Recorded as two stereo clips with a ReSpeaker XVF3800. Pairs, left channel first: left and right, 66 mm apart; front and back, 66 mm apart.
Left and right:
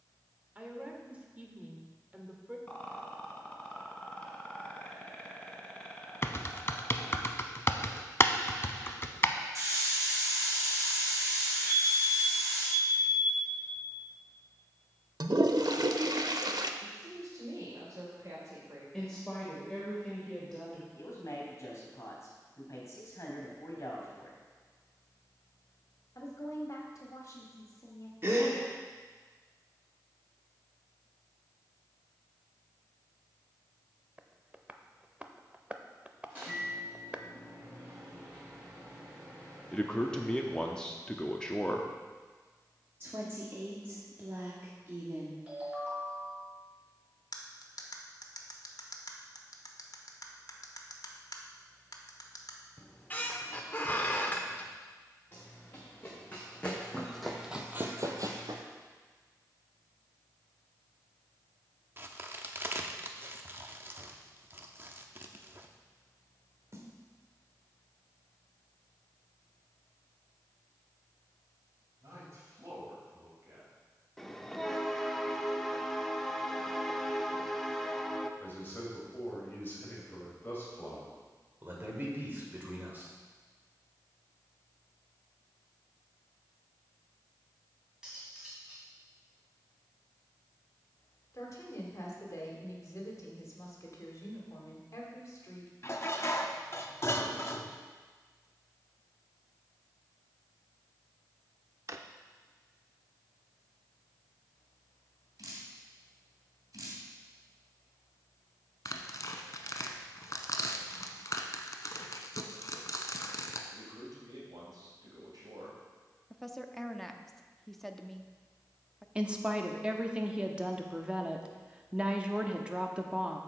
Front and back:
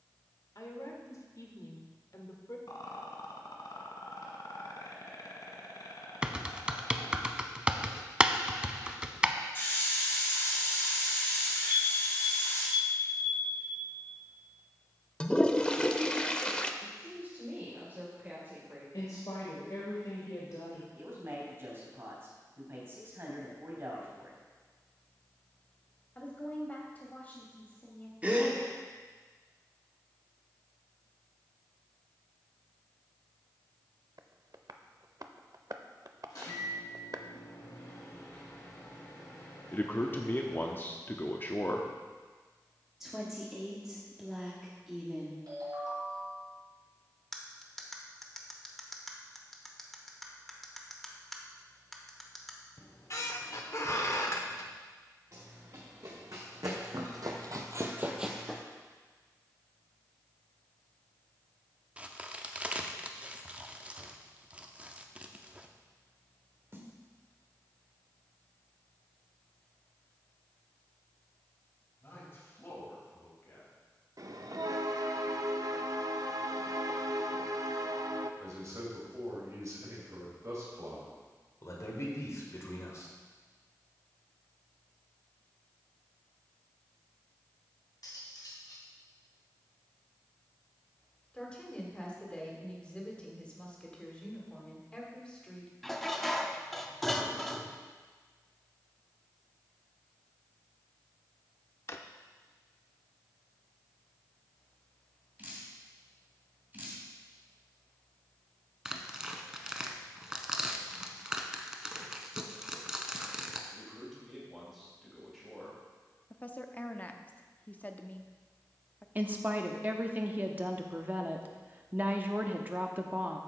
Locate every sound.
0.6 s a woman speaking: 25° right, 1.4 m
2.7 s a rattle: 15° left, 1.4 m
6.2 s typing on a keyboard: 115° left, 0.5 m
9.6 s a hiss: 50° right, 4 m
11.7 s a fire alarm: 145° left, 3.5 m
15.2 s a toilet flushing: 75° right, 0.6 m
16.8 s a woman speaking: 125° right, 2 m
18.9 s a woman speaking: 10° left, 1.9 m
20.9 s a man speaking: 130° left, 3 m
26.1 s a woman speaking: 60° left, 1.4 m
28.2 s a gasp: 120° right, 1.6 m
34.2 s tapping: 160° right, 0.5 m
36.3 s a microwave: 25° right, 4.5 m
39.7 s a man speaking: 20° left, 0.7 m
43.0 s a woman speaking: 95° right, 1.3 m
45.5 s a ringtone: 165° right, 4 m
47.3 s cutlery clinking: 90° left, 1.0 m
52.8 s a squeak: 30° left, 1.0 m
55.3 s running footsteps: 150° left, 4 m; by 58.6 s 80° right, 1.5 m
62.0 s a crack: 120° right, 0.7 m
66.7 s a snare drum: 130° right, 1.4 m
72.0 s a man speaking: 50° right, 4 m
74.2 s a bell: 175° left, 0.5 m
78.4 s a man speaking: 145° left, 3 m
81.6 s a man speaking: 35° right, 2 m
88.0 s cutlery clinking: 10° right, 3 m
91.3 s a woman speaking: 70° left, 1.8 m
95.8 s dishes clattering: 85° left, 0.7 m
101.9 s a drawer: 50° right, 0.5 m
105.4 s dripping: 120° right, 2.5 m
108.8 s tearing paper: 105° left, 0.8 m
113.7 s a man speaking: 90° right, 2.5 m
116.3 s a woman speaking: 5° left, 0.6 m
119.2 s a woman speaking: 145° right, 0.7 m